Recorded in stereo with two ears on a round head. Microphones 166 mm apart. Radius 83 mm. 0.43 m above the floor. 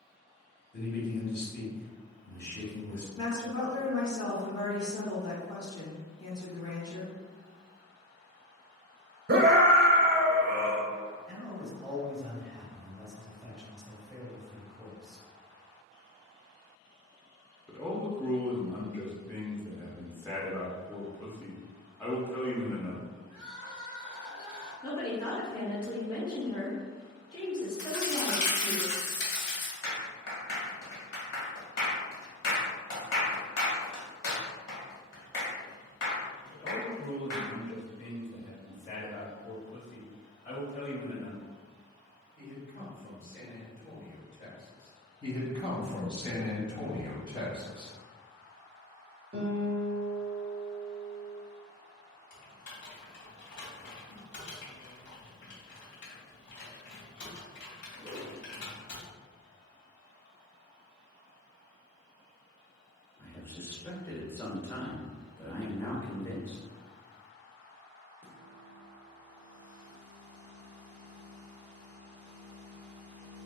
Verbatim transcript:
Then he began to speak in a shaking whisper. Master Butler and myself have already settled that question, answered the rancher. Emma was always unhappy unless his affections had fairly free course. But all the cruel and unjust things that have been said about poor Pussy, I will tell you in another. Nobody thought of Hannah until you mentioned her. James is so nice. He had come from San Antonio, Texas. I have suspected it some time, but I am now convinced.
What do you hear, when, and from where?
0.7 s a man speaking: 55° left (ahead or behind), 1.7 m
3.1 s a woman speaking: 25° left (ahead or behind), 1.4 m
9.3 s a scream: 60° right (ahead or behind), 1.4 m
11.3 s a man speaking: 5° right (ahead or behind), 1.6 m
17.7 s a man speaking: 10° left (ahead or behind), 0.8 m
23.3 s crying: 5° right (ahead or behind), 1.0 m
24.8 s a woman speaking: 25° left (ahead or behind), 0.9 m
27.8 s a crack: 55° left (ahead or behind), 1.9 m
29.8 s a clap: 70° left (ahead or behind), 1.5 m
36.5 s a man speaking: 40° left (ahead or behind), 1.8 m
42.4 s a man speaking: 45° left (ahead or behind), 1.7 m
45.2 s a man speaking: 25° left (ahead or behind), 1.6 m
49.3 s a guitar: 50° right (ahead or behind), 1.0 m
52.3 s typing on a keyboard: 65° left (ahead or behind), 1.6 m
58.0 s a whoosh: 15° right (ahead or behind), 0.7 m
63.2 s a man speaking: 15° left (ahead or behind), 1.0 m
68.2 s a microwave: 10° right (ahead or behind), 1.0 m